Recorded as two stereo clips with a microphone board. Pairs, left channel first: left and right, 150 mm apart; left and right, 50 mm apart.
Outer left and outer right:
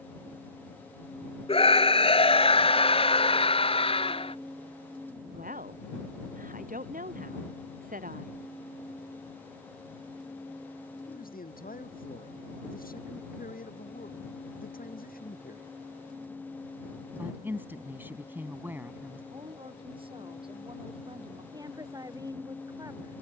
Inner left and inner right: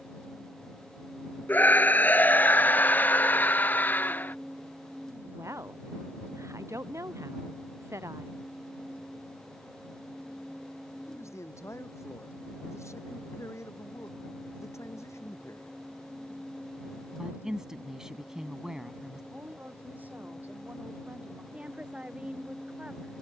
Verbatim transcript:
Well, I don't know how, said I. Use the entire floor for the second period of the work, the transition period. But instantly she became aware of her mistake. Only of themselves and one old friend of mine. The Empress Irene was clever.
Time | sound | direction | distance
1.5 | a scream | 40° left (ahead or behind) | ?
5.2 | a woman speaking | 65° right (ahead or behind) | ?
11.1 | a man speaking | 70° left (ahead or behind) | ?
17.1 | a woman speaking | 15° right (ahead or behind) | ?
19.3 | a woman speaking | 35° right (ahead or behind) | ?
21.5 | a woman speaking | 25° right (ahead or behind) | ?